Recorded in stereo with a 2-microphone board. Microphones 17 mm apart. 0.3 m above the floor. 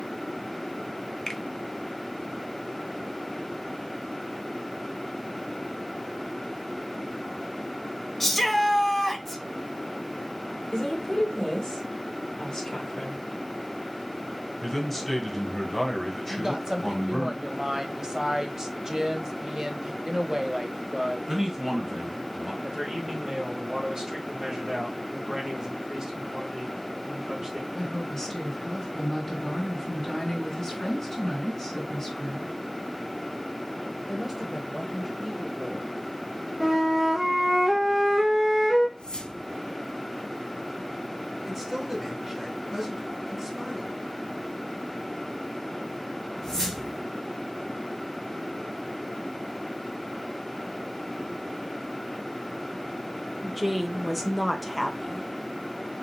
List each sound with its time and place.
1.3 s a finger snap: 20° left (ahead or behind), 0.9 m
8.2 s a shout: 15° left (ahead or behind), 0.9 m
10.7 s a woman speaking: 30° left (ahead or behind), 3 m
14.6 s a man speaking: 15° left (ahead or behind), 1.6 m
16.3 s a woman speaking: 40° right (ahead or behind), 1.1 m
21.3 s a man speaking: 25° right (ahead or behind), 2.5 m
22.6 s a man speaking: 40° right (ahead or behind), 1.6 m
27.8 s a woman speaking: 25° left (ahead or behind), 3 m
34.1 s a woman speaking: 15° right (ahead or behind), 1.1 m
36.6 s a flute: 20° right (ahead or behind), 2 m
39.0 s a whoosh: 70° left (ahead or behind), 0.5 m
41.5 s a man speaking: 25° right (ahead or behind), 2 m
46.4 s a whoosh: 10° left (ahead or behind), 3.5 m
53.4 s a woman speaking: 10° right (ahead or behind), 0.9 m